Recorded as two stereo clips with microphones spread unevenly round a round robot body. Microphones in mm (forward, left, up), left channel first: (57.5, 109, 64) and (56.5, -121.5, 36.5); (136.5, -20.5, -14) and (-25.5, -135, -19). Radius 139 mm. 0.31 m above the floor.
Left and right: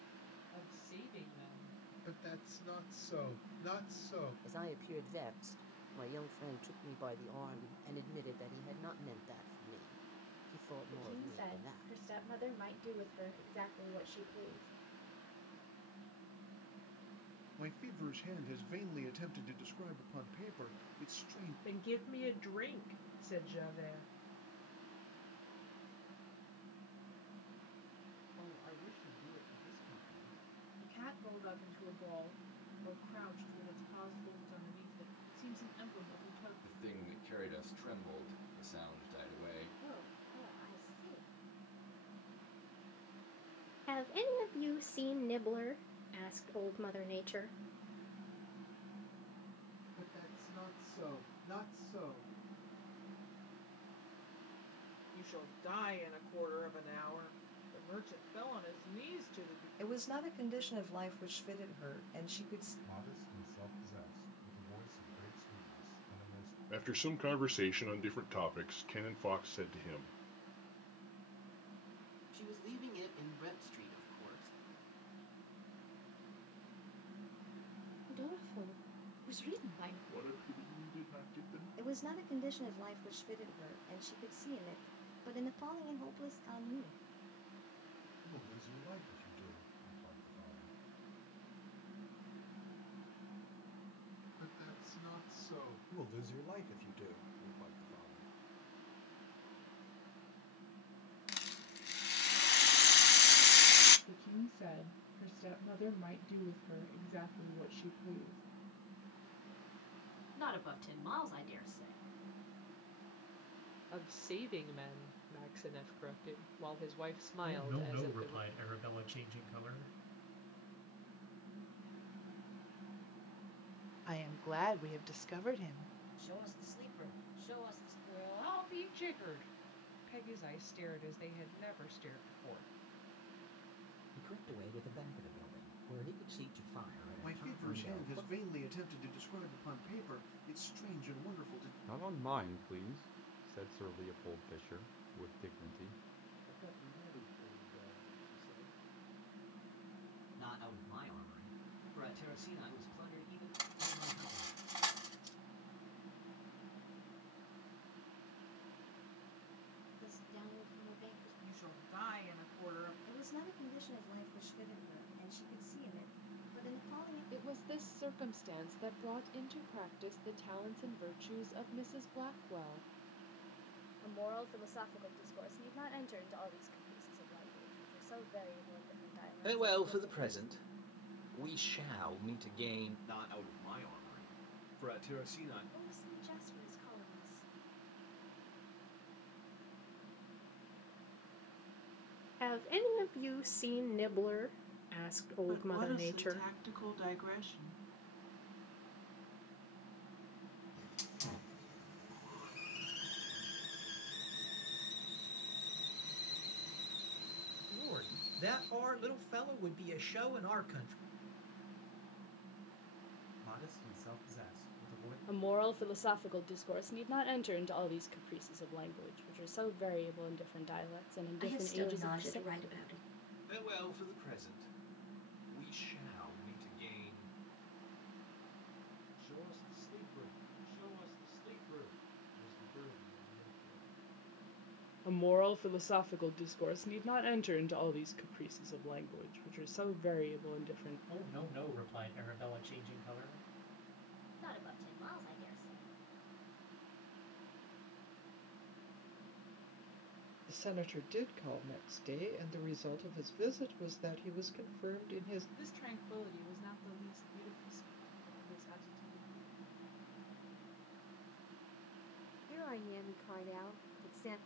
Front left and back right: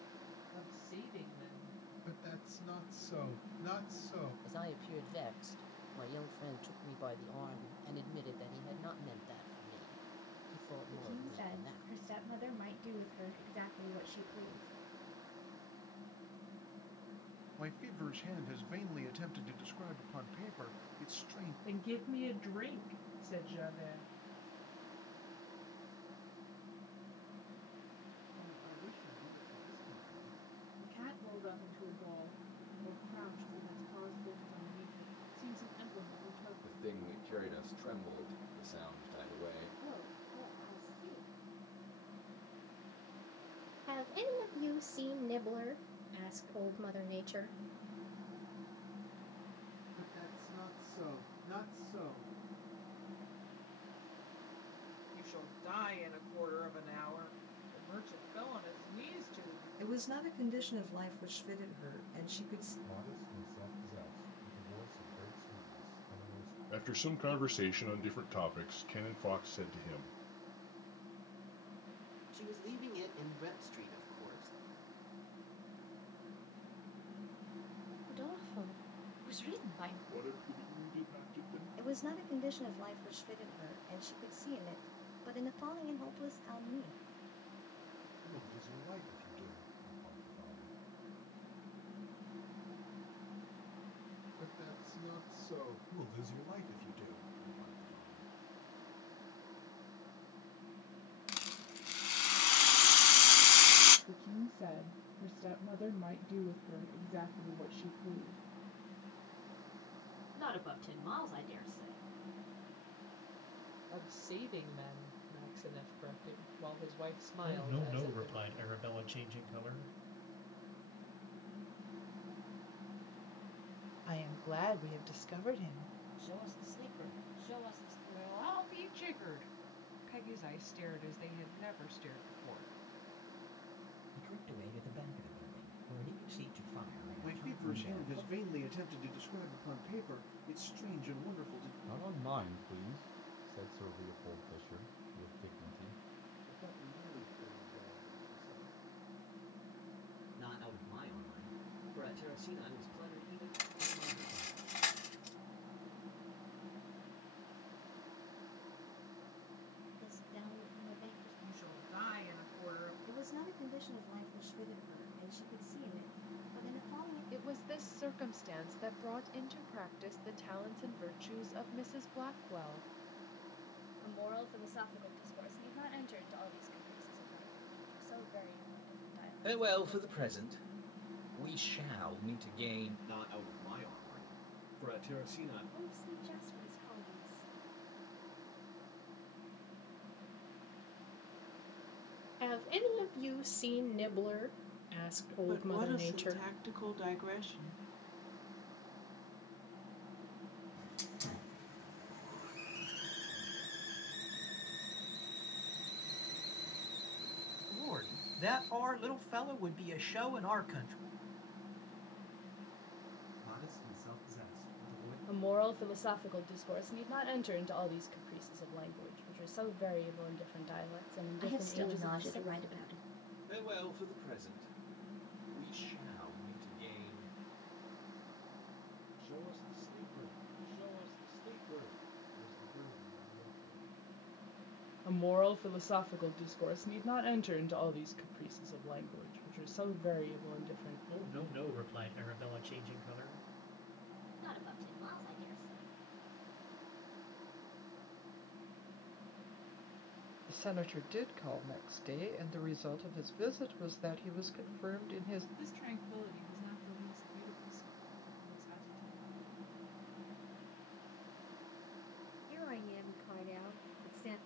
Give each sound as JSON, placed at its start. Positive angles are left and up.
{"t": 0.5, "sound": "a woman speaking", "azimuth_deg": 155, "distance_m": 2.5}
{"t": 2.0, "sound": "a man speaking", "azimuth_deg": 60, "distance_m": 1.7}
{"t": 4.4, "sound": "a woman speaking", "azimuth_deg": -25, "distance_m": 1.1}
{"t": 10.9, "sound": "a woman speaking", "azimuth_deg": -120, "distance_m": 2.5}
{"t": 17.6, "sound": "a man speaking", "azimuth_deg": -65, "distance_m": 1.4}
{"t": 21.6, "sound": "a woman speaking", "azimuth_deg": 125, "distance_m": 1.3}
{"t": 28.4, "sound": "a man speaking", "azimuth_deg": 160, "distance_m": 3.0}
{"t": 30.8, "sound": "a woman speaking", "azimuth_deg": 140, "distance_m": 3.5}
{"t": 36.6, "sound": "a man speaking", "azimuth_deg": 135, "distance_m": 6.0}
{"t": 39.8, "sound": "a woman speaking", "azimuth_deg": 140, "distance_m": 4.0}
{"t": 43.9, "sound": "a woman speaking", "azimuth_deg": 180, "distance_m": 0.9}
{"t": 50.0, "sound": "a man speaking", "azimuth_deg": 180, "distance_m": 3.0}
{"t": 55.1, "sound": "a woman speaking", "azimuth_deg": 35, "distance_m": 1.3}
{"t": 59.8, "sound": "a woman speaking", "azimuth_deg": -170, "distance_m": 2.5}
{"t": 62.8, "sound": "a man speaking", "azimuth_deg": 145, "distance_m": 6.5}
{"t": 66.7, "sound": "a man speaking", "azimuth_deg": -20, "distance_m": 1.2}
{"t": 72.3, "sound": "a man speaking", "azimuth_deg": -85, "distance_m": 2.5}
{"t": 78.1, "sound": "a woman speaking", "azimuth_deg": -60, "distance_m": 1.5}
{"t": 80.1, "sound": "a man speaking", "azimuth_deg": 165, "distance_m": 6.5}
{"t": 81.8, "sound": "a woman speaking", "azimuth_deg": -65, "distance_m": 1.2}
{"t": 88.2, "sound": "a man speaking", "azimuth_deg": 165, "distance_m": 6.5}
{"t": 94.4, "sound": "a man speaking", "azimuth_deg": 135, "distance_m": 3.5}
{"t": 95.9, "sound": "a man speaking", "azimuth_deg": 25, "distance_m": 1.6}
{"t": 101.3, "sound": "a rattle", "azimuth_deg": 40, "distance_m": 0.7}
{"t": 104.1, "sound": "a woman speaking", "azimuth_deg": 130, "distance_m": 6.0}
{"t": 110.3, "sound": "a woman speaking", "azimuth_deg": 125, "distance_m": 3.0}
{"t": 113.9, "sound": "a woman speaking", "azimuth_deg": -150, "distance_m": 0.8}
{"t": 117.4, "sound": "a man speaking", "azimuth_deg": -90, "distance_m": 3.0}
{"t": 124.1, "sound": "a woman speaking", "azimuth_deg": -5, "distance_m": 1.1}
{"t": 126.2, "sound": "a man speaking", "azimuth_deg": 105, "distance_m": 2.5}
{"t": 128.1, "sound": "a woman speaking", "azimuth_deg": 45, "distance_m": 1.6}
{"t": 134.2, "sound": "a man speaking", "azimuth_deg": -135, "distance_m": 1.0}
{"t": 137.2, "sound": "a man speaking", "azimuth_deg": 150, "distance_m": 4.0}
{"t": 141.9, "sound": "a man speaking", "azimuth_deg": -150, "distance_m": 0.9}
{"t": 146.4, "sound": "a man speaking", "azimuth_deg": 140, "distance_m": 3.5}
{"t": 150.4, "sound": "a man speaking", "azimuth_deg": 135, "distance_m": 4.5}
{"t": 153.5, "sound": "cutlery clinking", "azimuth_deg": -15, "distance_m": 1.8}
{"t": 160.0, "sound": "a woman speaking", "azimuth_deg": 120, "distance_m": 3.5}
{"t": 161.4, "sound": "a woman speaking", "azimuth_deg": -110, "distance_m": 2.5}
{"t": 163.1, "sound": "a woman speaking", "azimuth_deg": 150, "distance_m": 3.5}
{"t": 167.3, "sound": "a woman speaking", "azimuth_deg": -60, "distance_m": 0.9}
{"t": 174.0, "sound": "a woman speaking", "azimuth_deg": 10, "distance_m": 1.4}
{"t": 179.4, "sound": "a man speaking", "azimuth_deg": -115, "distance_m": 1.1}
{"t": 183.1, "sound": "a man speaking", "azimuth_deg": 150, "distance_m": 3.5}
{"t": 185.7, "sound": "a woman speaking", "azimuth_deg": 120, "distance_m": 2.5}
{"t": 192.4, "sound": "a woman speaking", "azimuth_deg": 5, "distance_m": 1.2}
{"t": 195.5, "sound": "a woman speaking", "azimuth_deg": -85, "distance_m": 2.5}
{"t": 200.8, "sound": "a hiss", "azimuth_deg": 155, "distance_m": 3.0}
{"t": 207.7, "sound": "a man speaking", "azimuth_deg": -60, "distance_m": 2.0}
{"t": 213.4, "sound": "a man speaking", "azimuth_deg": -135, "distance_m": 2.5}
{"t": 215.3, "sound": "a woman speaking", "azimuth_deg": 50, "distance_m": 0.9}
{"t": 221.4, "sound": "a woman speaking", "azimuth_deg": 140, "distance_m": 3.0}
{"t": 223.5, "sound": "a man speaking", "azimuth_deg": 140, "distance_m": 4.5}
{"t": 229.2, "sound": "a man speaking", "azimuth_deg": 130, "distance_m": 5.5}
{"t": 235.1, "sound": "a woman speaking", "azimuth_deg": 65, "distance_m": 0.9}
{"t": 241.1, "sound": "a man speaking", "azimuth_deg": 175, "distance_m": 4.5}
{"t": 244.4, "sound": "a woman speaking", "azimuth_deg": 170, "distance_m": 4.5}
{"t": 250.5, "sound": "a woman speaking", "azimuth_deg": -65, "distance_m": 1.3}
{"t": 255.6, "sound": "a woman speaking", "azimuth_deg": 165, "distance_m": 1.8}
{"t": 262.5, "sound": "a woman speaking", "azimuth_deg": 10, "distance_m": 1.1}